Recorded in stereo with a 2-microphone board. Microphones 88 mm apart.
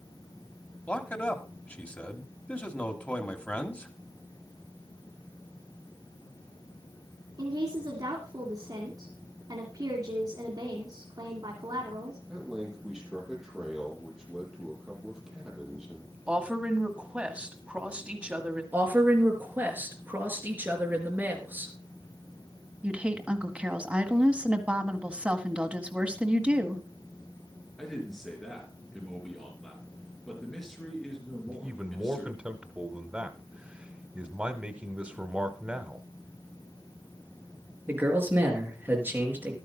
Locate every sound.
0.9 s a man speaking: 20° left (ahead or behind), 1.1 m
7.4 s a woman speaking: 50° right (ahead or behind), 2 m
12.3 s a man speaking: 5° right (ahead or behind), 5.5 m
16.3 s a woman speaking: 10° right (ahead or behind), 1.6 m
18.7 s a woman speaking: 20° right (ahead or behind), 3.5 m
22.8 s a woman speaking: 10° right (ahead or behind), 1.5 m
27.8 s a man speaking: 5° left (ahead or behind), 4 m
31.5 s a man speaking: 15° right (ahead or behind), 0.9 m
37.9 s a man speaking: 20° right (ahead or behind), 4 m